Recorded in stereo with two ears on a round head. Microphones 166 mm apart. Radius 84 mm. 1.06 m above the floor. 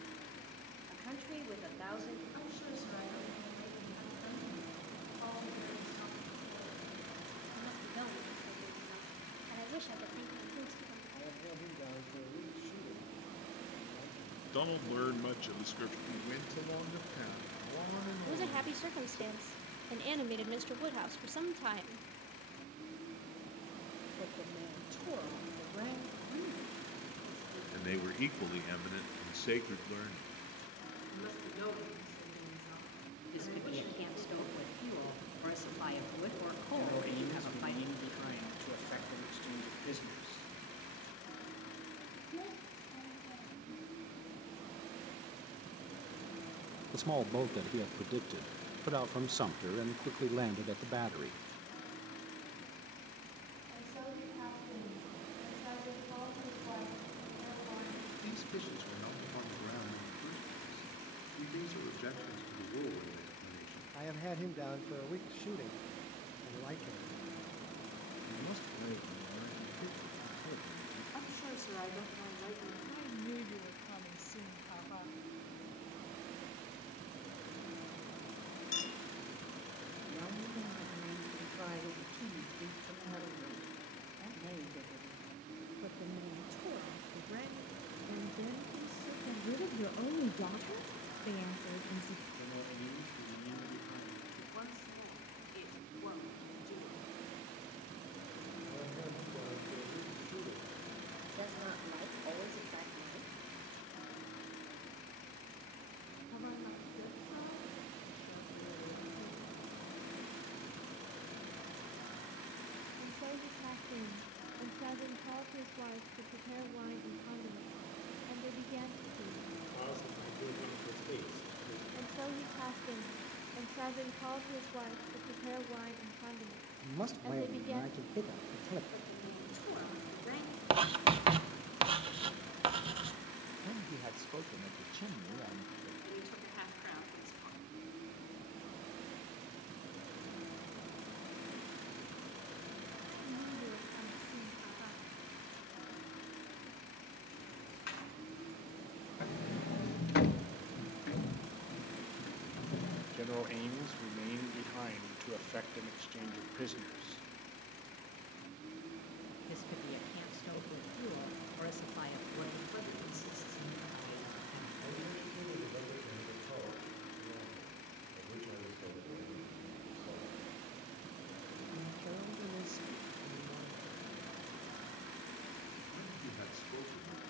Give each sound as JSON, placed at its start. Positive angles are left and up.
{"t": 0.9, "sound": "a woman speaking", "side_deg": -10, "distance_m": 3.0}
{"t": 2.3, "sound": "a woman speaking", "side_deg": 65, "distance_m": 7.0}
{"t": 7.5, "sound": "a woman speaking", "side_deg": -40, "distance_m": 2.0}
{"t": 11.1, "sound": "a man speaking", "side_deg": 35, "distance_m": 1.8}
{"t": 14.5, "sound": "a man speaking", "side_deg": 70, "distance_m": 0.5}
{"t": 16.1, "sound": "a man speaking", "side_deg": 60, "distance_m": 1.4}
{"t": 18.2, "sound": "a woman speaking", "side_deg": -30, "distance_m": 0.8}
{"t": 24.2, "sound": "a woman speaking", "side_deg": -25, "distance_m": 2.0}
{"t": 26.2, "sound": "a woman speaking", "side_deg": -70, "distance_m": 2.0}
{"t": 27.7, "sound": "a man speaking", "side_deg": 50, "distance_m": 1.0}
{"t": 31.1, "sound": "a woman speaking", "side_deg": 85, "distance_m": 4.0}
{"t": 33.3, "sound": "a woman speaking", "side_deg": 80, "distance_m": 1.9}
{"t": 36.7, "sound": "a man speaking", "side_deg": 70, "distance_m": 2.0}
{"t": 42.3, "sound": "a child speaking", "side_deg": 20, "distance_m": 0.9}
{"t": 46.9, "sound": "a man speaking", "side_deg": -20, "distance_m": 0.5}
{"t": 53.7, "sound": "a woman speaking", "side_deg": -15, "distance_m": 8.0}
{"t": 58.1, "sound": "a man speaking", "side_deg": 70, "distance_m": 2.0}
{"t": 63.9, "sound": "a man speaking", "side_deg": 5, "distance_m": 0.9}
{"t": 68.2, "sound": "a man speaking", "side_deg": 65, "distance_m": 1.1}
{"t": 71.1, "sound": "a woman speaking", "side_deg": 15, "distance_m": 3.5}
{"t": 72.8, "sound": "a woman speaking", "side_deg": 35, "distance_m": 1.2}
{"t": 78.7, "sound": "a clink", "side_deg": 40, "distance_m": 0.6}
{"t": 80.1, "sound": "a woman speaking", "side_deg": -10, "distance_m": 2.0}
{"t": 85.8, "sound": "a woman speaking", "side_deg": -60, "distance_m": 0.8}
{"t": 89.3, "sound": "a woman speaking", "side_deg": 50, "distance_m": 0.9}
{"t": 92.3, "sound": "a man speaking", "side_deg": 80, "distance_m": 1.8}
{"t": 94.5, "sound": "a woman speaking", "side_deg": 85, "distance_m": 2.5}
{"t": 98.6, "sound": "a man speaking", "side_deg": -5, "distance_m": 3.0}
{"t": 101.4, "sound": "a woman speaking", "side_deg": -35, "distance_m": 2.0}
{"t": 106.3, "sound": "a woman speaking", "side_deg": 70, "distance_m": 1.8}
{"t": 113.0, "sound": "a woman speaking", "side_deg": -45, "distance_m": 0.7}
{"t": 119.5, "sound": "a man speaking", "side_deg": 40, "distance_m": 3.5}
{"t": 121.9, "sound": "a woman speaking", "side_deg": -10, "distance_m": 1.6}
{"t": 126.8, "sound": "a man speaking", "side_deg": -20, "distance_m": 1.4}
{"t": 128.9, "sound": "a woman speaking", "side_deg": 75, "distance_m": 3.0}
{"t": 130.7, "sound": "writing", "side_deg": -30, "distance_m": 0.8}
{"t": 133.6, "sound": "a man speaking", "side_deg": -25, "distance_m": 0.6}
{"t": 136.1, "sound": "a woman speaking", "side_deg": 85, "distance_m": 2.5}
{"t": 143.0, "sound": "a woman speaking", "side_deg": -65, "distance_m": 1.6}
{"t": 147.3, "sound": "ticking", "side_deg": 65, "distance_m": 9.0}
{"t": 149.2, "sound": "a sliding door", "side_deg": 60, "distance_m": 0.6}
{"t": 153.1, "sound": "a man speaking", "side_deg": -5, "distance_m": 1.1}
{"t": 159.5, "sound": "a woman speaking", "side_deg": 60, "distance_m": 1.0}
{"t": 162.3, "sound": "a man speaking", "side_deg": 85, "distance_m": 3.5}
{"t": 164.8, "sound": "a man speaking", "side_deg": -40, "distance_m": 4.0}
{"t": 171.7, "sound": "a woman speaking", "side_deg": -45, "distance_m": 0.9}
{"t": 175.9, "sound": "a man speaking", "side_deg": 75, "distance_m": 3.0}